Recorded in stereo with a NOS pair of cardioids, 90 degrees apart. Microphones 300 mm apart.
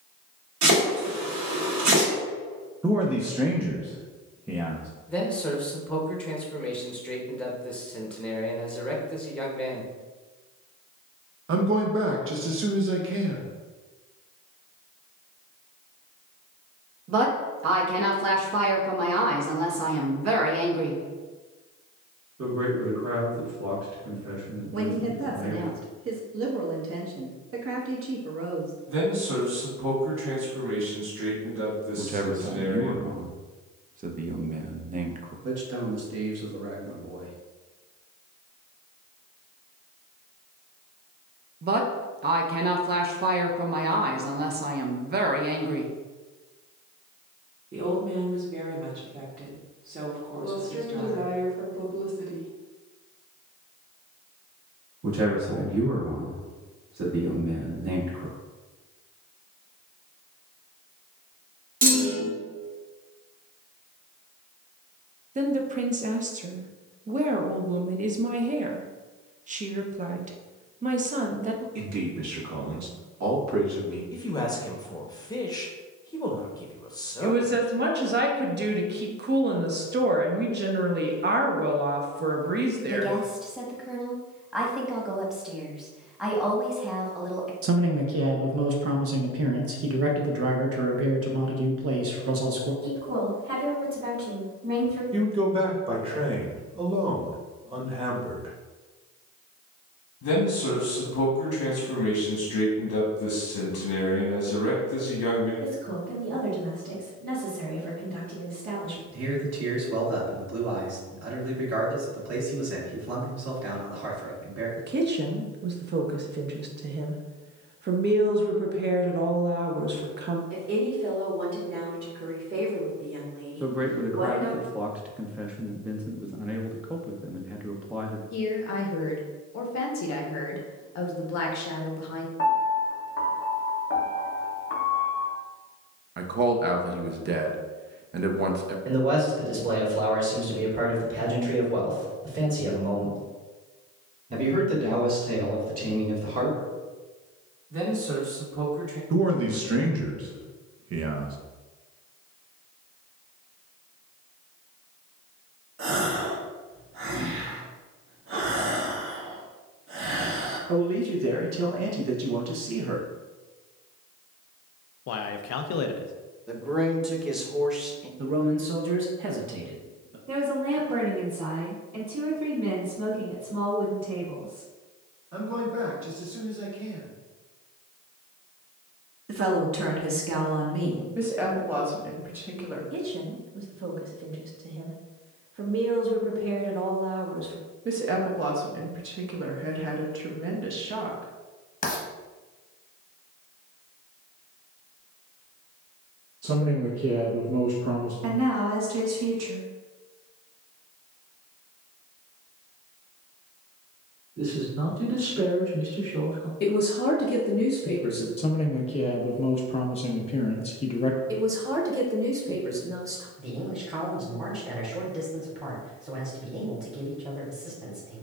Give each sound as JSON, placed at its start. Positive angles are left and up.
{"t": 0.6, "sound": "chopping", "azimuth_deg": -65, "distance_m": 1.9}
{"t": 2.8, "sound": "a man speaking", "azimuth_deg": -5, "distance_m": 0.5}
{"t": 5.1, "sound": "a man speaking", "azimuth_deg": 5, "distance_m": 0.9}
{"t": 11.5, "sound": "a man speaking", "azimuth_deg": -45, "distance_m": 0.6}
{"t": 17.1, "sound": "a woman speaking", "azimuth_deg": -60, "distance_m": 1.1}
{"t": 22.4, "sound": "a man speaking", "azimuth_deg": -50, "distance_m": 1.5}
{"t": 24.7, "sound": "a woman speaking", "azimuth_deg": -50, "distance_m": 1.1}
{"t": 28.9, "sound": "a man speaking", "azimuth_deg": -45, "distance_m": 1.6}
{"t": 32.0, "sound": "a man speaking", "azimuth_deg": -30, "distance_m": 0.6}
{"t": 35.4, "sound": "a man speaking", "azimuth_deg": -55, "distance_m": 1.3}
{"t": 41.6, "sound": "a woman speaking", "azimuth_deg": -35, "distance_m": 0.7}
{"t": 47.7, "sound": "a woman speaking", "azimuth_deg": -30, "distance_m": 1.2}
{"t": 50.4, "sound": "a woman speaking", "azimuth_deg": -45, "distance_m": 1.6}
{"t": 55.0, "sound": "a man speaking", "azimuth_deg": -65, "distance_m": 1.8}
{"t": 61.8, "sound": "a clunk", "azimuth_deg": -30, "distance_m": 0.7}
{"t": 65.3, "sound": "a woman speaking", "azimuth_deg": -25, "distance_m": 0.6}
{"t": 71.8, "sound": "a man speaking", "azimuth_deg": -65, "distance_m": 1.3}
{"t": 74.1, "sound": "a man speaking", "azimuth_deg": 15, "distance_m": 0.9}
{"t": 77.2, "sound": "a woman speaking", "azimuth_deg": -35, "distance_m": 0.8}
{"t": 82.9, "sound": "a woman speaking", "azimuth_deg": 0, "distance_m": 1.1}
{"t": 87.6, "sound": "a man speaking", "azimuth_deg": -55, "distance_m": 0.6}
{"t": 92.8, "sound": "a woman speaking", "azimuth_deg": -35, "distance_m": 1.9}
{"t": 95.1, "sound": "a man speaking", "azimuth_deg": -20, "distance_m": 1.2}
{"t": 100.2, "sound": "a man speaking", "azimuth_deg": 60, "distance_m": 1.1}
{"t": 105.6, "sound": "a woman speaking", "azimuth_deg": -70, "distance_m": 1.3}
{"t": 109.1, "sound": "a man speaking", "azimuth_deg": -60, "distance_m": 1.7}
{"t": 114.8, "sound": "a woman speaking", "azimuth_deg": -35, "distance_m": 0.7}
{"t": 120.5, "sound": "a woman speaking", "azimuth_deg": -35, "distance_m": 1.4}
{"t": 123.6, "sound": "a man speaking", "azimuth_deg": -5, "distance_m": 0.6}
{"t": 128.3, "sound": "a woman speaking", "azimuth_deg": 65, "distance_m": 0.9}
{"t": 132.4, "sound": "a piano", "azimuth_deg": 40, "distance_m": 0.7}
{"t": 136.2, "sound": "a man speaking", "azimuth_deg": -35, "distance_m": 0.6}
{"t": 138.8, "sound": "a man speaking", "azimuth_deg": -40, "distance_m": 1.8}
{"t": 144.3, "sound": "a man speaking", "azimuth_deg": -30, "distance_m": 2.0}
{"t": 147.7, "sound": "a man speaking", "azimuth_deg": -45, "distance_m": 1.8}
{"t": 149.1, "sound": "a man speaking", "azimuth_deg": -50, "distance_m": 0.7}
{"t": 155.8, "sound": "a gasp", "azimuth_deg": -45, "distance_m": 1.1}
{"t": 160.7, "sound": "a man speaking", "azimuth_deg": -60, "distance_m": 0.8}
{"t": 165.1, "sound": "a man speaking", "azimuth_deg": 65, "distance_m": 0.5}
{"t": 166.5, "sound": "a man speaking", "azimuth_deg": 0, "distance_m": 0.8}
{"t": 168.2, "sound": "a man speaking", "azimuth_deg": -45, "distance_m": 0.7}
{"t": 170.3, "sound": "a woman speaking", "azimuth_deg": -60, "distance_m": 1.8}
{"t": 175.3, "sound": "a man speaking", "azimuth_deg": -50, "distance_m": 1.7}
{"t": 179.3, "sound": "a woman speaking", "azimuth_deg": -45, "distance_m": 1.1}
{"t": 181.2, "sound": "a woman speaking", "azimuth_deg": -5, "distance_m": 1.2}
{"t": 182.9, "sound": "a woman speaking", "azimuth_deg": -45, "distance_m": 1.0}
{"t": 187.8, "sound": "a woman speaking", "azimuth_deg": -45, "distance_m": 0.8}
{"t": 191.8, "sound": "writing", "azimuth_deg": 25, "distance_m": 1.0}
{"t": 196.4, "sound": "a man speaking", "azimuth_deg": -55, "distance_m": 0.9}
{"t": 198.2, "sound": "a woman speaking", "azimuth_deg": -65, "distance_m": 0.8}
{"t": 204.4, "sound": "a man speaking", "azimuth_deg": -50, "distance_m": 1.8}
{"t": 206.6, "sound": "a woman speaking", "azimuth_deg": 40, "distance_m": 0.6}
{"t": 208.4, "sound": "a man speaking", "azimuth_deg": 20, "distance_m": 0.5}
{"t": 211.3, "sound": "a woman speaking", "azimuth_deg": -10, "distance_m": 1.0}
{"t": 213.4, "sound": "a man speaking", "azimuth_deg": -20, "distance_m": 1.3}